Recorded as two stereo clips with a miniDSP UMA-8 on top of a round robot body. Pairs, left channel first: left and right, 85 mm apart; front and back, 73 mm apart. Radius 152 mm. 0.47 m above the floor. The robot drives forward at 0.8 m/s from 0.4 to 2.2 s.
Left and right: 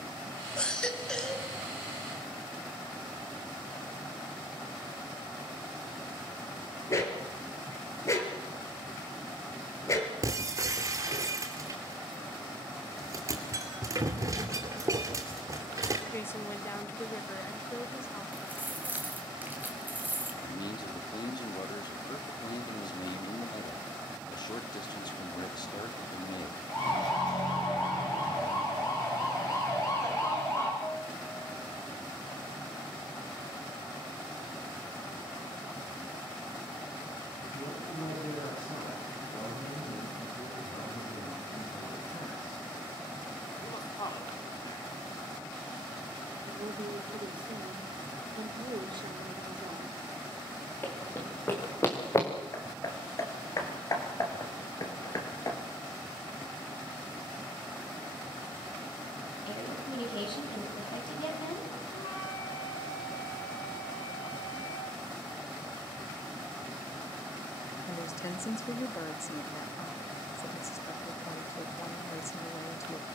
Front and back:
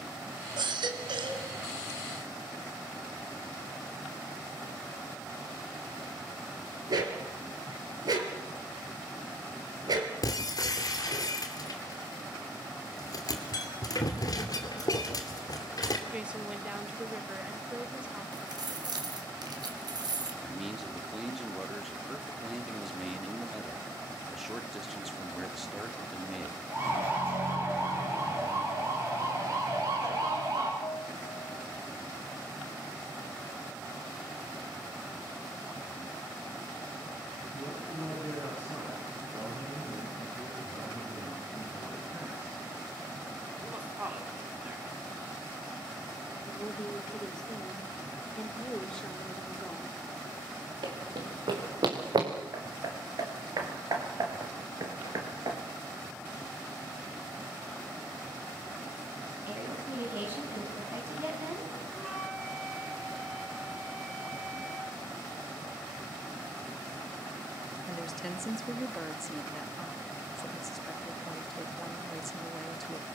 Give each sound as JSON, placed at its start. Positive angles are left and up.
{"t": 0.6, "sound": "a baby crying", "azimuth_deg": 170, "distance_m": 1.7}
{"t": 6.9, "sound": "a dog barking", "azimuth_deg": 145, "distance_m": 3.0}
{"t": 10.2, "sound": "breaking glass", "azimuth_deg": -40, "distance_m": 2.5}
{"t": 16.1, "sound": "a woman speaking", "azimuth_deg": 120, "distance_m": 1.1}
{"t": 18.3, "sound": "keys jangling", "azimuth_deg": -160, "distance_m": 3.0}
{"t": 20.4, "sound": "a man speaking", "azimuth_deg": 90, "distance_m": 1.5}
{"t": 26.7, "sound": "a siren", "azimuth_deg": 120, "distance_m": 7.5}
{"t": 30.8, "sound": "a piano", "azimuth_deg": 20, "distance_m": 3.0}
{"t": 37.5, "sound": "a man speaking", "azimuth_deg": 115, "distance_m": 8.0}
{"t": 43.6, "sound": "a man speaking", "azimuth_deg": 115, "distance_m": 2.5}
{"t": 46.5, "sound": "a woman speaking", "azimuth_deg": -80, "distance_m": 2.0}
{"t": 50.8, "sound": "running footsteps", "azimuth_deg": 160, "distance_m": 4.0}
{"t": 52.5, "sound": "hammering", "azimuth_deg": 140, "distance_m": 2.5}
{"t": 59.5, "sound": "a woman speaking", "azimuth_deg": 120, "distance_m": 5.5}
{"t": 61.9, "sound": "a flute", "azimuth_deg": 95, "distance_m": 7.0}
{"t": 67.9, "sound": "a woman speaking", "azimuth_deg": 85, "distance_m": 1.2}